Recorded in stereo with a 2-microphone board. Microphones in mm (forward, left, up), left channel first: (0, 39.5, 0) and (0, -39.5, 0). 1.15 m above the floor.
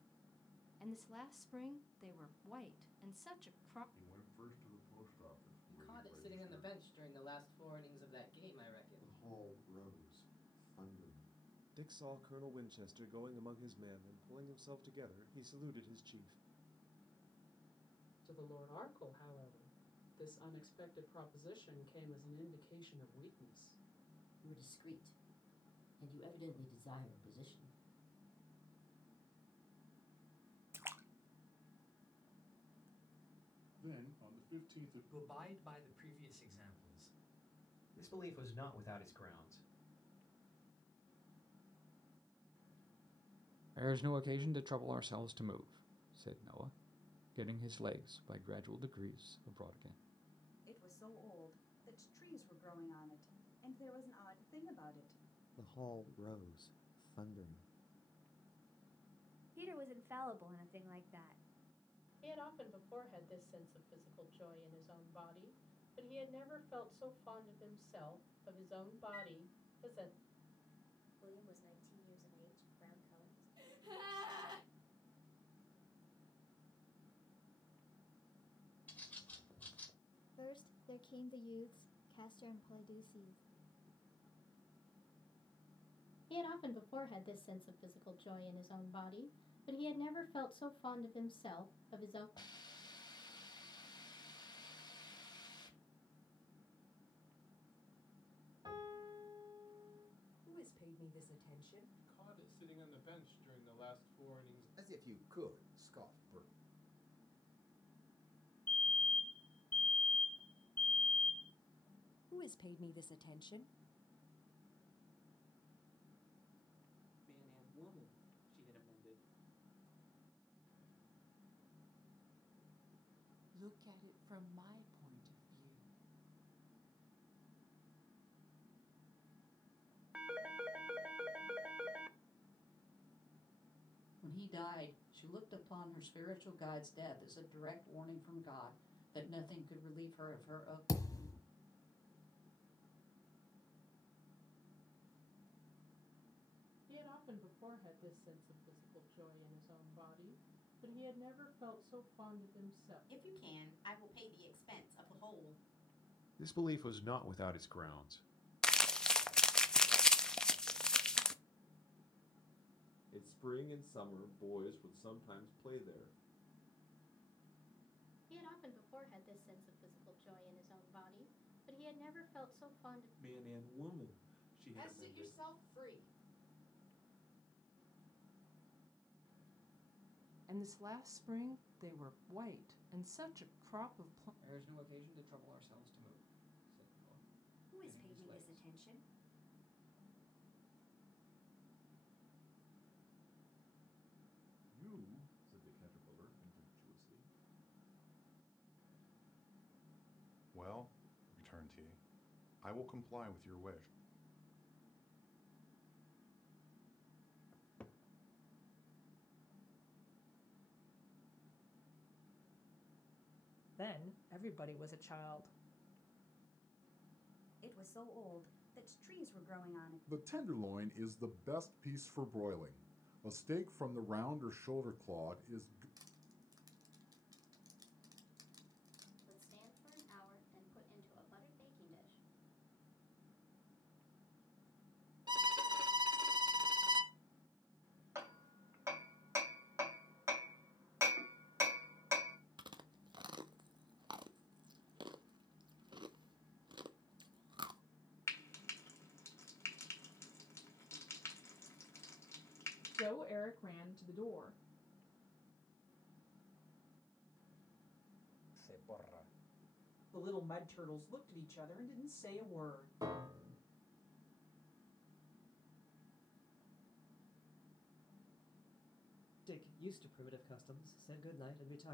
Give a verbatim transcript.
And this last spring, they were white, and such a crop. He went first to the post office. You caught it sitting on the bench during the last four innings of that game, I reckon. The hall rose, thundering. Dick saw Colonel Winchester going among his men, and pulling himself together, he saluted his chief. To the Lord Arkell, however, this unexpected proposition came as an indication of weakness. You were discreet, and you evidently desire a position. Then, on the fifteenth of... To abide by the previous examples. This belief was not without its grounds. There is no occasion to trouble ourselves to move, said Noah, getting his legs by gradual degrees abroad again. It was so old that trees were growing on it, and there was an odd thing about it. The hall rose, thundering. Peter was infallible in a thing like that. He had often before had this sense of physical joy in his own body, but he had never felt so fond of himself, of his own body, as at... William was nineteen years of age, brown color. First, there came the youths, Castor and Polydeuces. He had often before had this sense of physical joy in his own body, but he had never felt so fond of himself, of his own... Who has paid me this attention? Caught it sitting on the bench during the last four innings. As if you could, scoffed Bert. Who has paid me this attention? Man and woman, she had amended. Look at it from my point of view. When he died, she looked upon her spiritual guide's death as a direct warning from God that nothing could relieve her of her oath. He had often before had this sense of physical joy in his own body, but he had never felt so fond of himself. If you can, I will pay the expense of the whole. This belief was not without its grounds. In spring and summer, boys would sometimes play there. He had often before had this sense of physical joy in his own body, but he had never felt so fond of... Man and woman, she had set yourself free. And this last spring, they were white, and such a crop of pl- There is no occasion to trouble ourselves to move, said Noah. Who is paying me this attention? You, said the caterpillar contemptuously. Well, returned he, I will comply with your wish. Then, everybody was a child. It was so old that trees were growing on it. The tenderloin is the best piece for broiling. A steak from the round or shoulder clod is... G- Let stand for an hour and put into a buttered baking dish. So Eric ran to the door. Se porra. The little mud turtles looked at each other and didn't say a word. Dick, used to primitive customs, said good night and retired.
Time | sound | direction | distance
0.8 | a woman speaking | centre (ahead or behind) | 1.4 m
4.0 | a man speaking | 40° left (ahead or behind) | 2.5 m
5.7 | a man speaking | 60° left (ahead or behind) | 3 m
9.0 | a man speaking | 65° left (ahead or behind) | 3 m
11.8 | a man speaking | 60° right (ahead or behind) | 0.7 m
18.2 | a woman speaking | 65° left (ahead or behind) | 3.5 m
24.4 | a man speaking | 80° left | 3 m
30.7 | a splash | 30° right (ahead or behind) | 0.6 m
33.8 | a man speaking | 65° right (ahead or behind) | 2.5 m
35.1 | a man speaking | centre (ahead or behind) | 3.5 m
38.0 | a man speaking | 30° left (ahead or behind) | 2 m
43.8 | a man speaking | 60° right (ahead or behind) | 0.6 m
50.7 | a woman speaking | 40° left (ahead or behind) | 1.7 m
55.6 | a man speaking | 60° left (ahead or behind) | 0.5 m
59.6 | a woman speaking | 30° right (ahead or behind) | 1.0 m
62.2 | a woman speaking | 5° left (ahead or behind) | 3.5 m
69.1 | a flute | 20° left (ahead or behind) | 1.1 m
71.2 | a woman speaking | 40° left (ahead or behind) | 2.5 m
73.6 | a gasp | 60° right (ahead or behind) | 2.5 m
78.9 | a bird | 20° left (ahead or behind) | 1.7 m
80.4 | a woman speaking | 65° left (ahead or behind) | 0.9 m
86.3 | a woman speaking | 85° left | 1.3 m
92.4 | a hiss | 55° left (ahead or behind) | 1.9 m
98.7 | a piano | 60° right (ahead or behind) | 2.5 m
100.5 | a woman speaking | 65° left (ahead or behind) | 3.5 m
102.0 | a man speaking | 80° left | 2.5 m
104.8 | a man speaking | 45° right (ahead or behind) | 1.3 m
108.7 | a fire alarm | 20° left (ahead or behind) | 1.2 m
112.3 | a woman speaking | 60° left (ahead or behind) | 0.6 m
117.2 | a man speaking | 10° left (ahead or behind) | 3 m
123.5 | a woman speaking | 50° right (ahead or behind) | 1.0 m
130.1 | a phone ringing | 15° right (ahead or behind) | 0.8 m
134.2 | a woman speaking | 60° left (ahead or behind) | 2.5 m
140.9 | a thud | 40° left (ahead or behind) | 1.4 m
146.9 | a woman speaking | 70° right (ahead or behind) | 2.0 m
153.1 | a woman speaking | 70° left (ahead or behind) | 3.5 m
156.4 | a man speaking | 55° left (ahead or behind) | 0.7 m
158.6 | crumpling | 10° left (ahead or behind) | 0.5 m
163.1 | a man speaking | 65° left (ahead or behind) | 1.2 m
168.3 | a woman speaking | 5° left (ahead or behind) | 2.5 m
173.2 | a man speaking | 5° right (ahead or behind) | 2 m
174.8 | a woman speaking | 65° left (ahead or behind) | 3.5 m
180.5 | a woman speaking | 40° right (ahead or behind) | 1.0 m
184.4 | a man speaking | 80° right | 1.8 m
187.7 | a woman speaking | 10° left (ahead or behind) | 3 m
194.7 | a man speaking | 35° right (ahead or behind) | 1.2 m
200.5 | a man speaking | 5° left (ahead or behind) | 1.2 m
207.5 | a cupboard door | 15° left (ahead or behind) | 0.8 m
213.8 | a woman speaking | 30° left (ahead or behind) | 1.0 m
217.6 | a woman speaking | 30° left (ahead or behind) | 1.7 m
220.1 | a man speaking | 30° right (ahead or behind) | 0.8 m
226.0 | crushing | 50° right (ahead or behind) | 1.3 m
229.3 | a woman speaking | 25° left (ahead or behind) | 3.5 m
235.3 | a violin | 60° right (ahead or behind) | 1.0 m
238.2 | hammering | 35° right (ahead or behind) | 1.9 m
242.6 | chewing | 60° right (ahead or behind) | 0.5 m
248.3 | frying | 30° left (ahead or behind) | 1.8 m
252.9 | a woman speaking | 50° left (ahead or behind) | 1.3 m
258.6 | a man speaking | 30° left (ahead or behind) | 0.8 m
260.1 | a woman speaking | 35° left (ahead or behind) | 3 m
263.0 | a piano | 45° right (ahead or behind) | 1.1 m
269.5 | a man speaking | 65° left (ahead or behind) | 1.2 m